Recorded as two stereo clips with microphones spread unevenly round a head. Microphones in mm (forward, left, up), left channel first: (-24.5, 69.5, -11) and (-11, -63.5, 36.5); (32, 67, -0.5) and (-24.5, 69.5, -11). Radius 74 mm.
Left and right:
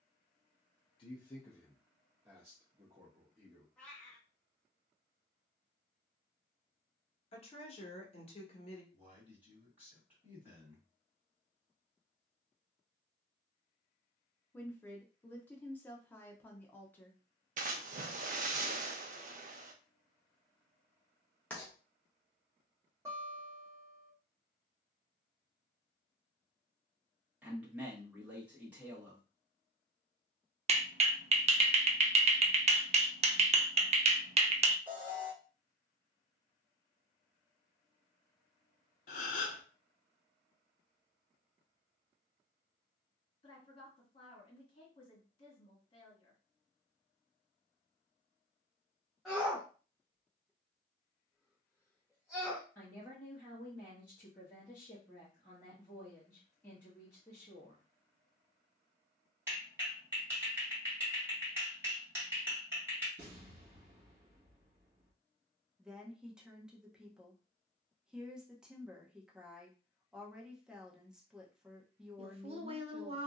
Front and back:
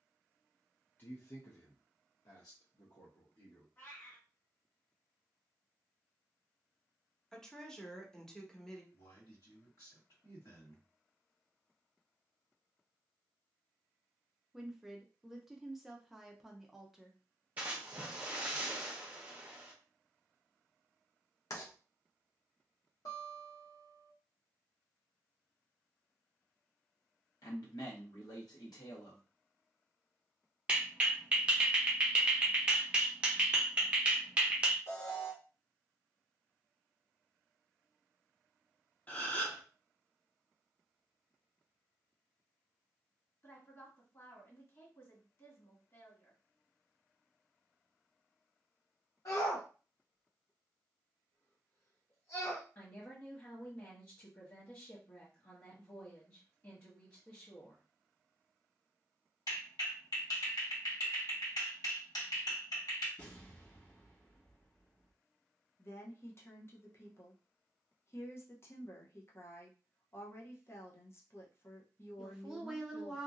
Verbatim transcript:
"Do you think of him?" asked the corporal eagerly. A treasurer and two committee... Why did you accept me then? Winfried lifted himself high upon the altar. And men relate a tale of... But I forgot the flour, and the cake was a dismal failure. I never knew how we managed to prevent a shipwreck on that voyage and to reach the shore. Then he turned to the people. "Here's the timber," he cried, "already felled and split for your new... You'll fool away a little while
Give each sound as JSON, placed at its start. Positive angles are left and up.
{"t": 1.0, "sound": "a man speaking", "azimuth_deg": 55, "distance_m": 0.7}
{"t": 3.8, "sound": "a cat meowing", "azimuth_deg": -5, "distance_m": 1.1}
{"t": 7.3, "sound": "a woman speaking", "azimuth_deg": 80, "distance_m": 1.1}
{"t": 8.9, "sound": "a man speaking", "azimuth_deg": 0, "distance_m": 2.0}
{"t": 14.5, "sound": "a woman speaking", "azimuth_deg": 110, "distance_m": 0.5}
{"t": 17.6, "sound": "a splash", "azimuth_deg": -120, "distance_m": 0.6}
{"t": 21.5, "sound": "writing", "azimuth_deg": 10, "distance_m": 0.9}
{"t": 23.1, "sound": "a guitar", "azimuth_deg": -10, "distance_m": 1.3}
{"t": 27.4, "sound": "a man speaking", "azimuth_deg": 0, "distance_m": 1.4}
{"t": 30.7, "sound": "a clap", "azimuth_deg": -130, "distance_m": 0.5}
{"t": 34.9, "sound": "an alarm", "azimuth_deg": 10, "distance_m": 1.6}
{"t": 39.1, "sound": "a gasp", "azimuth_deg": 55, "distance_m": 1.0}
{"t": 43.4, "sound": "a woman speaking", "azimuth_deg": 45, "distance_m": 1.8}
{"t": 49.2, "sound": "a shout", "azimuth_deg": 20, "distance_m": 0.8}
{"t": 52.8, "sound": "a woman speaking", "azimuth_deg": 35, "distance_m": 1.2}
{"t": 59.5, "sound": "a clap", "azimuth_deg": -10, "distance_m": 1.9}
{"t": 63.2, "sound": "an explosion", "azimuth_deg": -30, "distance_m": 1.6}
{"t": 65.8, "sound": "a woman speaking", "azimuth_deg": 25, "distance_m": 0.7}
{"t": 72.2, "sound": "a woman speaking", "azimuth_deg": -120, "distance_m": 0.7}